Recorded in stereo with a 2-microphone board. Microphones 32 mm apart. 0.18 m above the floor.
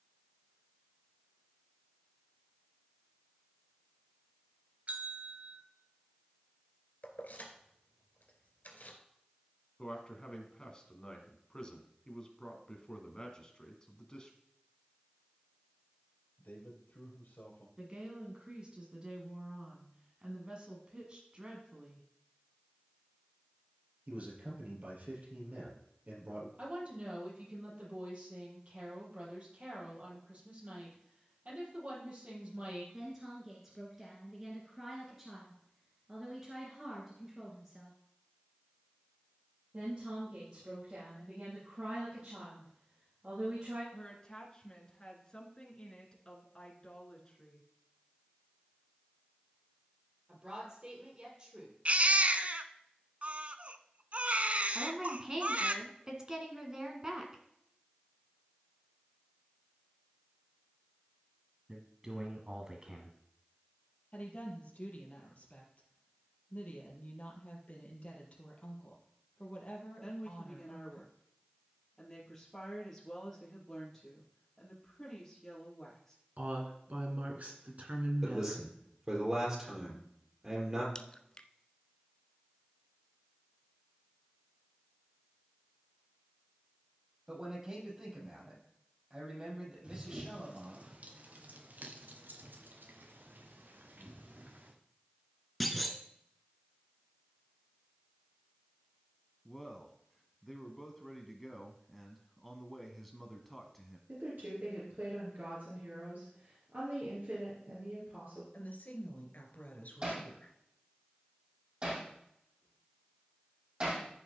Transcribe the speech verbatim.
So after having passed a night in prison, he was brought before the magistrates of the district. David threw himself on. The gale increased as the day wore on, and the vessel pitched dreadfully. He was accompanied by fifteen men and brought. I want to know if you can let the boys sing Carol, Brothers, Carol on Christmas night, and if the one who sings My... Then Tom Gates broke down and began to cry like a child, although he tried hard to control himself. Then Tom Gates broke down and began to cry like a child, although he tried. Her attachment had something in it of idolatry. A broad statement, yet true. I don't mind paying her. It's getting her there and back. They're doing all they can. Had he done his duty in that respect, Lydia need not have been indebted to her uncle for whatever. Then we can begin our work. And they perspired as well as they had learned to, and the prettiest yellow waxed. Awed by Mark's determined manner. But listen, for the last time, I am not. But when I came to think about it, I remembered that Missus Shalamov. Well, they were both ready to go, and on the way his mother talked to him. Hitherto they had played on gods and heroes, on the infinite and the impossible. And the signaling apparatus was here.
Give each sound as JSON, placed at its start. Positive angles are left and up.
{"t": 4.9, "sound": "a bell", "side_deg": -55, "distance_m": 1.0}
{"t": 7.0, "sound": "keys jangling", "side_deg": 60, "distance_m": 2.5}
{"t": 9.8, "sound": "a man speaking", "side_deg": 25, "distance_m": 1.9}
{"t": 16.4, "sound": "a man speaking", "side_deg": 65, "distance_m": 4.0}
{"t": 17.8, "sound": "a woman speaking", "side_deg": -30, "distance_m": 1.7}
{"t": 24.1, "sound": "a man speaking", "side_deg": -50, "distance_m": 4.5}
{"t": 26.6, "sound": "a woman speaking", "side_deg": -50, "distance_m": 5.5}
{"t": 32.9, "sound": "a woman speaking", "side_deg": -10, "distance_m": 2.0}
{"t": 39.7, "sound": "a woman speaking", "side_deg": -40, "distance_m": 5.5}
{"t": 43.9, "sound": "a woman speaking", "side_deg": 20, "distance_m": 2.5}
{"t": 50.3, "sound": "a woman speaking", "side_deg": -30, "distance_m": 5.5}
{"t": 51.9, "sound": "a baby crying", "side_deg": -50, "distance_m": 0.6}
{"t": 54.8, "sound": "a woman speaking", "side_deg": -25, "distance_m": 2.0}
{"t": 61.7, "sound": "a man speaking", "side_deg": -20, "distance_m": 1.2}
{"t": 64.1, "sound": "a woman speaking", "side_deg": 40, "distance_m": 4.0}
{"t": 70.0, "sound": "a woman speaking", "side_deg": 10, "distance_m": 4.0}
{"t": 76.4, "sound": "a woman speaking", "side_deg": -55, "distance_m": 2.5}
{"t": 78.2, "sound": "a man speaking", "side_deg": -20, "distance_m": 4.0}
{"t": 81.0, "sound": "a crack", "side_deg": 25, "distance_m": 0.5}
{"t": 87.3, "sound": "a man speaking", "side_deg": -25, "distance_m": 5.5}
{"t": 89.8, "sound": "running footsteps", "side_deg": -35, "distance_m": 2.5}
{"t": 95.6, "sound": "a clunk", "side_deg": 0, "distance_m": 1.1}
{"t": 99.5, "sound": "a man speaking", "side_deg": 0, "distance_m": 1.0}
{"t": 104.1, "sound": "a woman speaking", "side_deg": -60, "distance_m": 3.5}
{"t": 108.5, "sound": "a woman speaking", "side_deg": 60, "distance_m": 2.5}
{"t": 110.0, "sound": "hammering", "side_deg": -30, "distance_m": 5.0}